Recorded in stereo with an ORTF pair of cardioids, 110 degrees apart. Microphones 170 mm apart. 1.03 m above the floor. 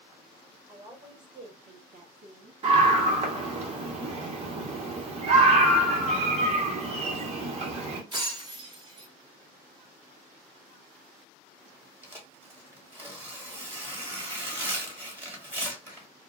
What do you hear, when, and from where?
0.7 s a woman speaking: 10° right, 1.1 m; by 2.5 s 70° right, 1.1 m
2.6 s a scream: 35° right, 0.8 m
8.1 s breaking glass: 25° right, 1.0 m
12.0 s tearing paper: 15° right, 1.1 m